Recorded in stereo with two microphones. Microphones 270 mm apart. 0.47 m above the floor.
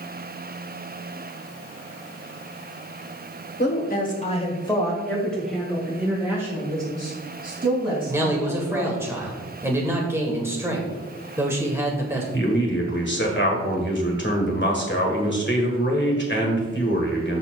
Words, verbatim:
Little as I had thought ever to handle an international business, still less... Nellie was a frail child and did not gain in strength, though she had the best... He immediately set out on his return to Moscow in a state of rage and fury against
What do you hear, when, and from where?
3.6 s a woman speaking: 40° left (ahead or behind), 1.7 m; by 8.9 s 25° right (ahead or behind), 5 m
8.1 s a man speaking: 10° right (ahead or behind), 1.8 m
12.3 s a man speaking: 45° left (ahead or behind), 1.8 m